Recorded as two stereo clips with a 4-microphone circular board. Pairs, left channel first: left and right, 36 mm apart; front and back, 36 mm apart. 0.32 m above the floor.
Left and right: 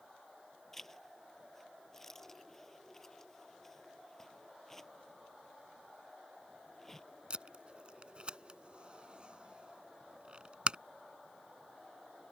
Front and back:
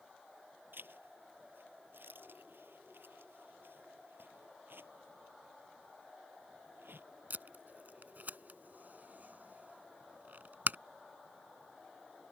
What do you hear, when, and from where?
0.7 s a zipper: 165° left
7.3 s tape being pulled: 150° right